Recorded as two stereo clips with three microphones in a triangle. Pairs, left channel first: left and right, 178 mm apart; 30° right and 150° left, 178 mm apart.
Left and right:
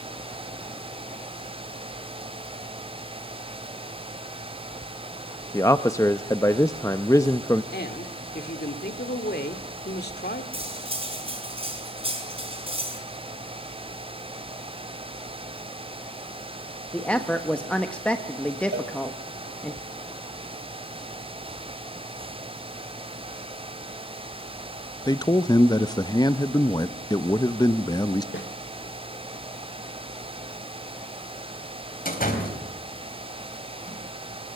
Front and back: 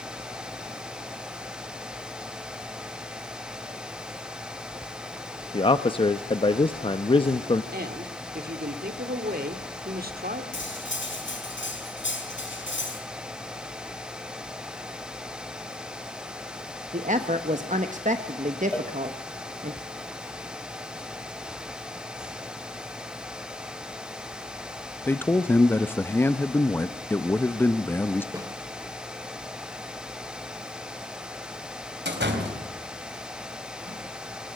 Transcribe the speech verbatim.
The officers had by this time risen from... And if you can think of a way, you must try it. The effort was unexpectedly difficult. And they told him that if the hand had been wet, it would have been badly...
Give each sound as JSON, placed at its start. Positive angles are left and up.
{"t": 5.5, "sound": "a man speaking", "azimuth_deg": 20, "distance_m": 0.6}
{"t": 7.7, "sound": "a woman speaking", "azimuth_deg": 115, "distance_m": 1.8}
{"t": 10.5, "sound": "cutlery clinking", "azimuth_deg": -30, "distance_m": 4.0}
{"t": 16.9, "sound": "a woman speaking", "azimuth_deg": 170, "distance_m": 1.0}
{"t": 18.7, "sound": "a cowbell", "azimuth_deg": -110, "distance_m": 1.6}
{"t": 25.1, "sound": "a man speaking", "azimuth_deg": 40, "distance_m": 0.6}
{"t": 28.3, "sound": "a snare drum", "azimuth_deg": 75, "distance_m": 1.7}
{"t": 32.0, "sound": "a door slam", "azimuth_deg": 130, "distance_m": 3.5}